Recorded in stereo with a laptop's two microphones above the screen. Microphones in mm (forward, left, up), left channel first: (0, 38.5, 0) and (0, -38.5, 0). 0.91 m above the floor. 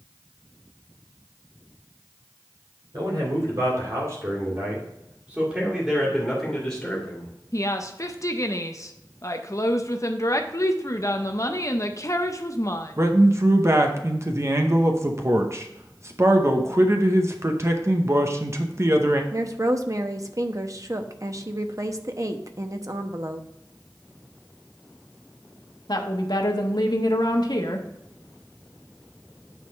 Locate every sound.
2.9 s a man speaking: 70° right (ahead or behind), 2.5 m; by 7.3 s 25° left (ahead or behind), 2.5 m
7.5 s a woman speaking: 40° left (ahead or behind), 0.5 m
13.0 s a man speaking: 35° right (ahead or behind), 0.7 m
19.3 s a woman speaking: 45° right (ahead or behind), 0.9 m
25.9 s a woman speaking: 65° left (ahead or behind), 1.1 m